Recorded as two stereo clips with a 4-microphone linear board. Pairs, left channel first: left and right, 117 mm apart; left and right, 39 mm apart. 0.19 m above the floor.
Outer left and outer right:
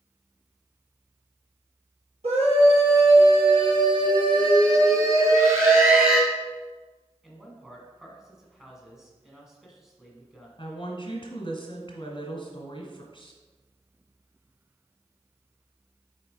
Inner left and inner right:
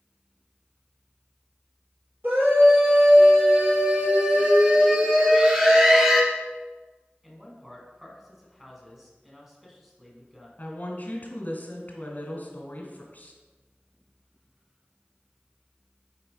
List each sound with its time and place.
2.2 s a scream: 60° right (ahead or behind), 3.5 m; by 6.2 s 10° right (ahead or behind), 2.5 m
7.2 s a man speaking: 5° right (ahead or behind), 1.7 m
10.6 s a woman speaking: 45° left (ahead or behind), 1.5 m